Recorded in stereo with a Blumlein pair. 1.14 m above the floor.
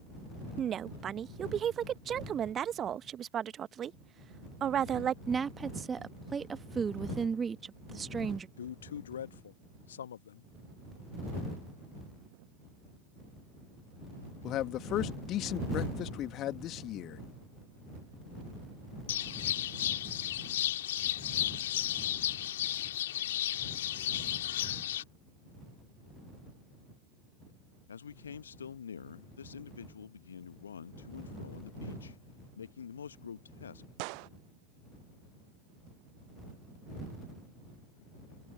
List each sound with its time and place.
0.6 s a woman speaking: 25° right
5.3 s a woman speaking: 15° right
8.6 s a man speaking: 65° left
14.4 s a man speaking: 35° left
19.1 s a bird: 60° left
27.9 s a man speaking: 70° left
34.0 s a gunshot: 45° right